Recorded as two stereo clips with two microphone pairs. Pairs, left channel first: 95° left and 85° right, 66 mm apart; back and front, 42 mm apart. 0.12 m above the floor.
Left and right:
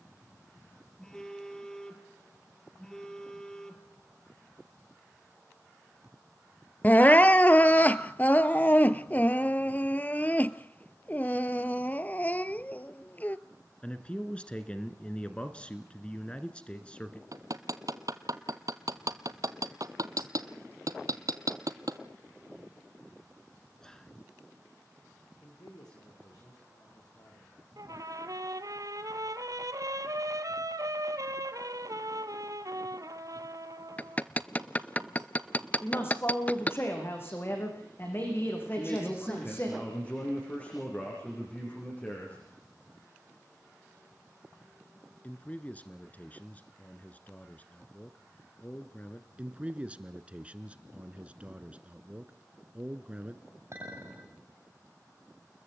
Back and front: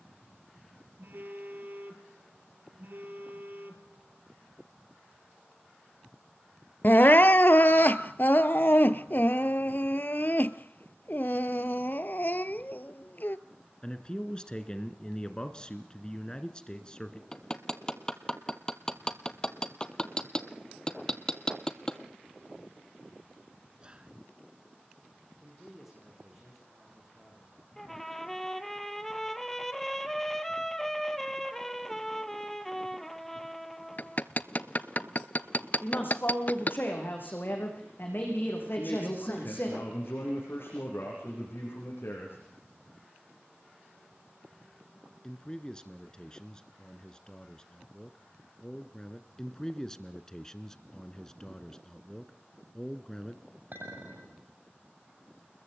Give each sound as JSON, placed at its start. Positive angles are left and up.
{"t": 1.0, "sound": "a phone buzzing", "azimuth_deg": 15, "distance_m": 2.5}
{"t": 6.8, "sound": "crying", "azimuth_deg": 150, "distance_m": 0.7}
{"t": 13.8, "sound": "a man speaking", "azimuth_deg": 135, "distance_m": 1.6}
{"t": 17.3, "sound": "hammering", "azimuth_deg": -105, "distance_m": 1.0}
{"t": 23.8, "sound": "whispering", "azimuth_deg": 25, "distance_m": 1.2}
{"t": 25.4, "sound": "a man speaking", "azimuth_deg": 85, "distance_m": 9.0}
{"t": 27.8, "sound": "a trumpet", "azimuth_deg": -95, "distance_m": 1.2}
{"t": 34.0, "sound": "hammering", "azimuth_deg": 150, "distance_m": 0.5}
{"t": 35.8, "sound": "a woman speaking", "azimuth_deg": 145, "distance_m": 8.0}
{"t": 38.7, "sound": "a man speaking", "azimuth_deg": 160, "distance_m": 7.0}
{"t": 45.2, "sound": "a man speaking", "azimuth_deg": 125, "distance_m": 1.4}
{"t": 49.4, "sound": "a man speaking", "azimuth_deg": -120, "distance_m": 1.2}
{"t": 53.7, "sound": "a clink", "azimuth_deg": -40, "distance_m": 9.0}